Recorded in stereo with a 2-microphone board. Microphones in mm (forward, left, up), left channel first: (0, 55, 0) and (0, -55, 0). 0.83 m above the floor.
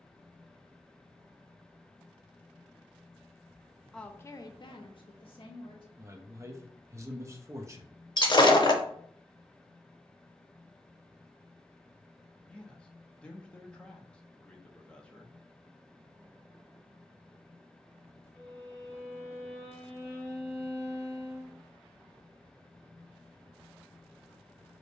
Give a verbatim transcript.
carried banners with the same words. Hij, hij is een misfortune. Yes, there's their tracks, agreed the professor.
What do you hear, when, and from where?
3.9 s a woman speaking: 5° left (ahead or behind), 0.5 m; by 5.9 s 50° left (ahead or behind), 1.2 m
6.0 s a man speaking: 25° right (ahead or behind), 0.6 m
8.2 s breaking glass: 40° left (ahead or behind), 0.7 m
12.5 s a man speaking: 10° left (ahead or behind), 0.7 m
18.3 s a violin: 15° left (ahead or behind), 1.2 m